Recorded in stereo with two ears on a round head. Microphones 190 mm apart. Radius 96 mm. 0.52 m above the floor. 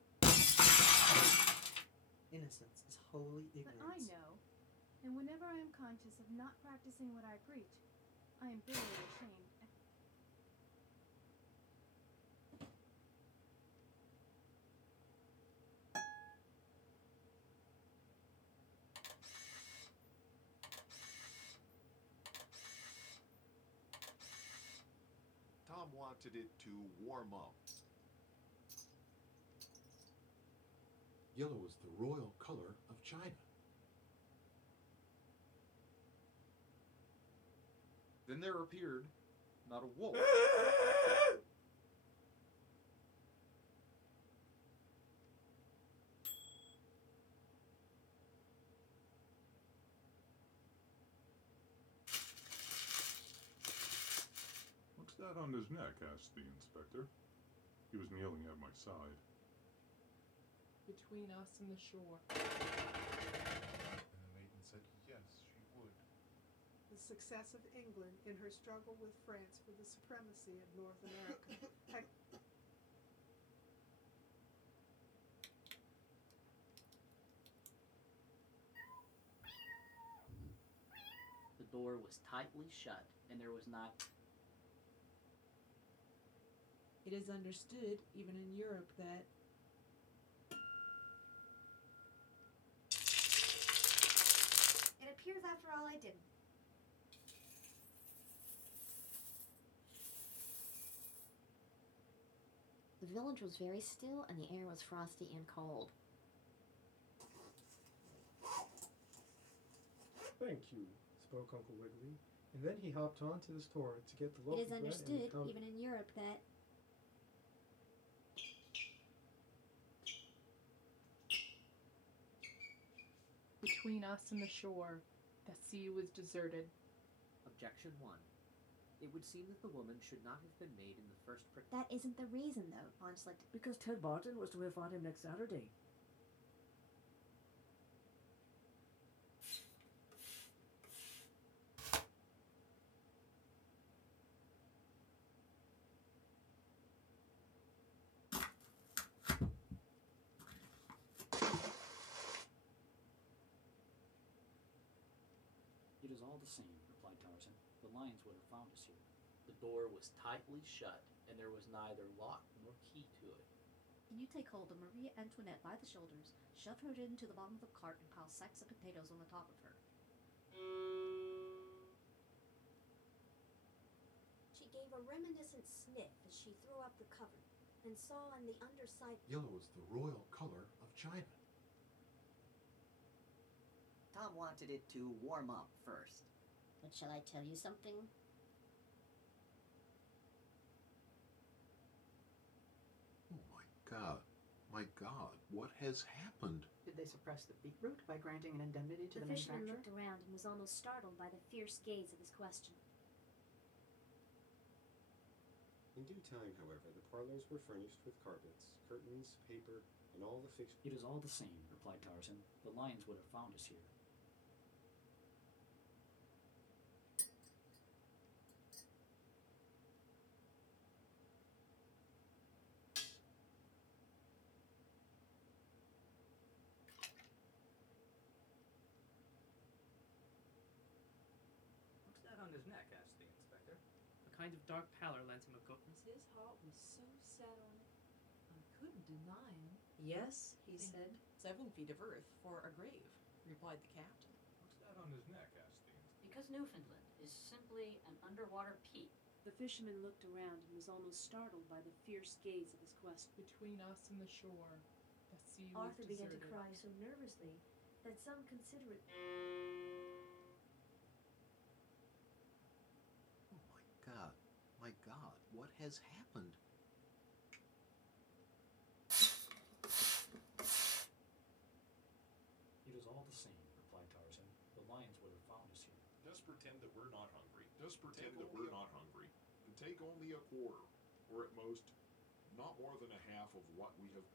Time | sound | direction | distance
0.2 | breaking glass | 25° left (ahead or behind) | 0.7 m
2.3 | a man speaking | 25° left (ahead or behind) | 1.1 m
3.6 | a woman speaking | 15° right (ahead or behind) | 0.7 m
8.7 | a gunshot | 30° left (ahead or behind) | 1.7 m
12.5 | a drawer | 25° right (ahead or behind) | 0.7 m
15.9 | a guitar | 15° right (ahead or behind) | 1.3 m
18.9 | a camera shutter | 25° left (ahead or behind) | 1.2 m
25.7 | a man speaking | centre (ahead or behind) | 0.7 m
27.7 | a clink | 30° right (ahead or behind) | 1.8 m
31.4 | a man speaking | 25° right (ahead or behind) | 1.1 m
38.3 | a man speaking | 5° right (ahead or behind) | 0.7 m
40.1 | a scream | 15° left (ahead or behind) | 2.5 m
46.2 | a microwave | 25° left (ahead or behind) | 0.6 m
52.1 | crumpling | 70° left (ahead or behind) | 1.3 m
55.0 | a man speaking | 20° right (ahead or behind) | 0.6 m
60.9 | a woman speaking | 20° left (ahead or behind) | 1.0 m
62.3 | a rattle | centre (ahead or behind) | 2.5 m
64.1 | a man speaking | 25° left (ahead or behind) | 2.5 m
66.9 | a woman speaking | 20° left (ahead or behind) | 0.9 m
71.0 | a cough | 25° right (ahead or behind) | 2.5 m
75.4 | crushing | 30° right (ahead or behind) | 0.6 m
78.8 | a cat meowing | 20° left (ahead or behind) | 2.5 m
81.6 | a man speaking | centre (ahead or behind) | 0.9 m
84.0 | a camera shutter | 70° left (ahead or behind) | 1.0 m
87.0 | a woman speaking | 25° left (ahead or behind) | 1.0 m
90.5 | a guitar | 35° left (ahead or behind) | 0.7 m
92.9 | frying | 65° left (ahead or behind) | 0.5 m
95.0 | a woman speaking | 20° right (ahead or behind) | 1.9 m
97.1 | a dropped coin | 5° left (ahead or behind) | 1.5 m
103.0 | a woman speaking | 20° left (ahead or behind) | 0.7 m
107.2 | a zipper | 30° right (ahead or behind) | 1.8 m
110.4 | a man speaking | 25° right (ahead or behind) | 1.5 m
114.5 | a woman speaking | 20° left (ahead or behind) | 0.8 m
118.4 | a squeak | 65° left (ahead or behind) | 1.0 m
123.6 | a woman speaking | 5° right (ahead or behind) | 0.8 m
127.5 | a man speaking | 20° right (ahead or behind) | 0.6 m
131.7 | a woman speaking | 20° right (ahead or behind) | 0.6 m
133.5 | a man speaking | 10° left (ahead or behind) | 0.6 m
139.4 | a splash | 30° left (ahead or behind) | 1.2 m
141.8 | tearing paper | 75° right (ahead or behind) | 0.8 m
148.3 | tearing paper | 25° left (ahead or behind) | 1.0 m
151.3 | a splash | 15° right (ahead or behind) | 0.7 m
156.0 | a man speaking | 25° right (ahead or behind) | 1.0 m
159.5 | a man speaking | 20° right (ahead or behind) | 1.4 m
164.1 | a woman speaking | 5° right (ahead or behind) | 0.8 m
170.5 | a violin | 15° left (ahead or behind) | 1.4 m
174.5 | a woman speaking | 20° left (ahead or behind) | 1.5 m
179.3 | a man speaking | 20° right (ahead or behind) | 1.8 m
184.1 | a man speaking | 15° right (ahead or behind) | 0.9 m
186.8 | a woman speaking | 25° left (ahead or behind) | 0.7 m
193.3 | a man speaking | 10° left (ahead or behind) | 0.9 m
196.9 | a man speaking | 10° right (ahead or behind) | 1.5 m
199.2 | a woman speaking | 35° left (ahead or behind) | 1.3 m
205.9 | a man speaking | 25° right (ahead or behind) | 1.4 m
210.8 | a man speaking | 35° left (ahead or behind) | 1.0 m
217.2 | tapping | 25° left (ahead or behind) | 2.5 m
222.9 | dishes clattering | 35° left (ahead or behind) | 1.2 m
226.9 | a splash | 35° left (ahead or behind) | 0.6 m
232.1 | a man speaking | 10° left (ahead or behind) | 1.1 m
234.3 | a man speaking | 40° left (ahead or behind) | 0.8 m
235.9 | a woman speaking | 40° right (ahead or behind) | 1.6 m
240.0 | a woman speaking | 35° left (ahead or behind) | 1.6 m
241.4 | a woman speaking | 25° left (ahead or behind) | 1.0 m
244.6 | a man speaking | 25° right (ahead or behind) | 2.5 m
246.2 | a man speaking | 5° left (ahead or behind) | 2.5 m
249.4 | a woman speaking | 35° right (ahead or behind) | 0.8 m
253.4 | a woman speaking | 30° left (ahead or behind) | 1.0 m
255.7 | a woman speaking | 15° left (ahead or behind) | 2.5 m
259.1 | a violin | 35° left (ahead or behind) | 0.6 m
263.5 | a man speaking | centre (ahead or behind) | 0.6 m
267.5 | a finger snap | 10° right (ahead or behind) | 1.7 m
269.1 | a splash | 20° right (ahead or behind) | 0.6 m
272.9 | a man speaking | 35° left (ahead or behind) | 2.0 m
276.2 | a man speaking | 40° right (ahead or behind) | 1.2 m
277.8 | a man speaking | 25° left (ahead or behind) | 1.3 m